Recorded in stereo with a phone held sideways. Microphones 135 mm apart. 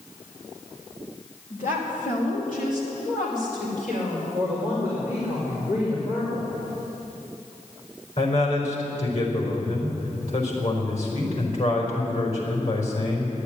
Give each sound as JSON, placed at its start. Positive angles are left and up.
{"t": 1.5, "sound": "a woman speaking", "side_deg": 70, "distance_m": 3.0}
{"t": 4.3, "sound": "a man speaking", "side_deg": 65, "distance_m": 4.0}
{"t": 8.2, "sound": "a man speaking", "side_deg": 65, "distance_m": 4.5}